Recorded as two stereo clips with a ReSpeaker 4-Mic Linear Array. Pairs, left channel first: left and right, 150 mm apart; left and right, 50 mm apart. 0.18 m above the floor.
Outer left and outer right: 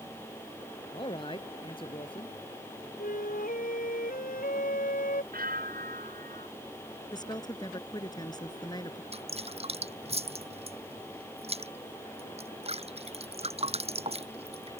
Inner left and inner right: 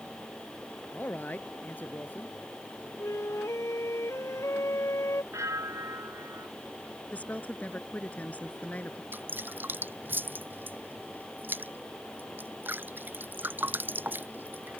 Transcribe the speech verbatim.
All right, answered Wilson. The spell had never quitted him since the night of the...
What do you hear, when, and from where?
0.9 s a man speaking: 35° left (ahead or behind)
3.0 s a flute: 70° left (ahead or behind)
5.3 s a bell: 75° right (ahead or behind)
7.1 s a woman speaking: 30° left (ahead or behind)
9.1 s dripping: 45° right (ahead or behind)